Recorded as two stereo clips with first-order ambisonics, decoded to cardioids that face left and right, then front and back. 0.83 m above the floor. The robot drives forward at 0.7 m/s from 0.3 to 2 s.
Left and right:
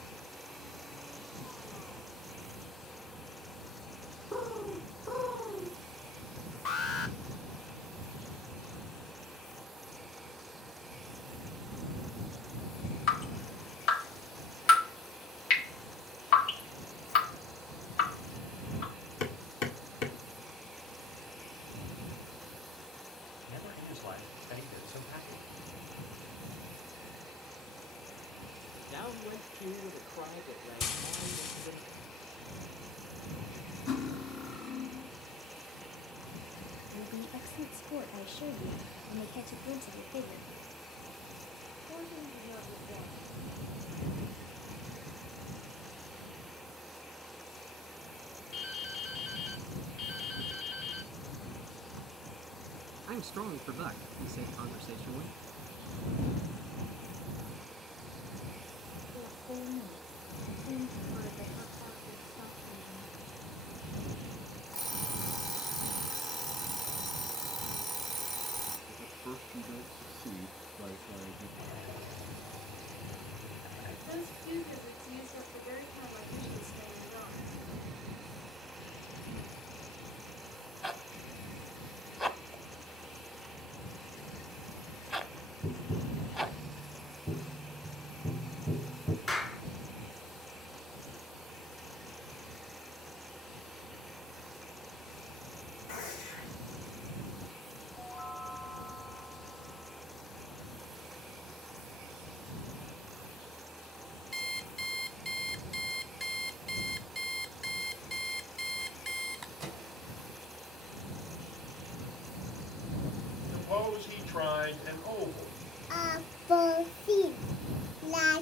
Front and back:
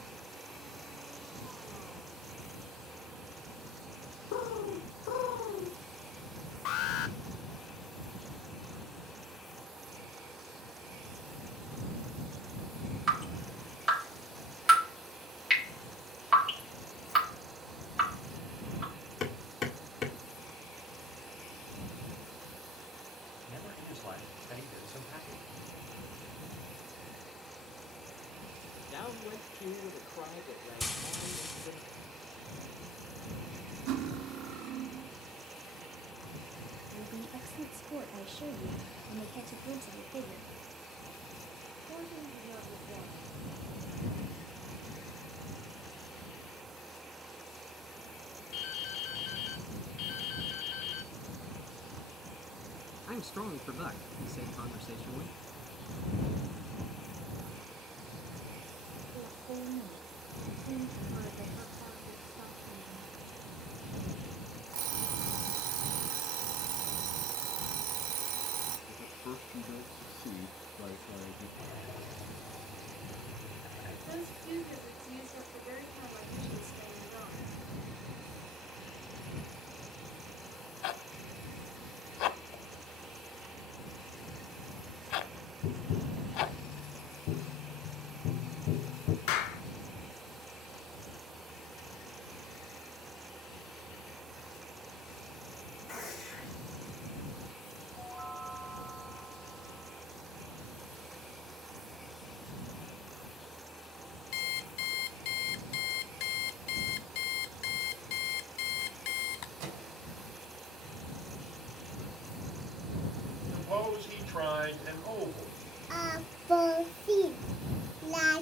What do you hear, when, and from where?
4.3 s a bird: 5° left, 1.1 m
6.7 s an alarm: 40° left, 1.1 m
13.1 s dripping: 110° left, 4.5 m
19.2 s hammering: 70° left, 2.0 m
23.5 s a man speaking: 100° left, 3 m
28.9 s a man speaking: 60° left, 1.2 m
30.8 s frying: 85° left, 0.6 m
33.9 s cutlery clinking: 150° left, 0.7 m
36.9 s a woman speaking: 115° left, 1.2 m
41.9 s a woman speaking: 130° left, 1.6 m
48.5 s dripping: 45° left, 1.8 m
53.1 s a man speaking: 100° right, 0.7 m
59.1 s a woman speaking: 160° left, 1.5 m
64.7 s an alarm clock: 175° left, 1.0 m
68.9 s a man speaking: straight ahead, 1.1 m
71.6 s breathing: 70° left, 1.7 m
74.1 s a woman speaking: 145° left, 6 m
80.8 s a zipper: 10° left, 0.8 m
85.6 s tapping: straight ahead, 0.6 m
89.3 s a clap: 10° left, 1.4 m
95.9 s a gunshot: 90° left, 4 m
98.0 s a chime: 120° left, 2 m
104.3 s an alarm clock: 5° left, 0.8 m
109.6 s a microwave: straight behind, 3 m
113.5 s a man speaking: 130° left, 5 m
115.9 s singing: 115° left, 0.9 m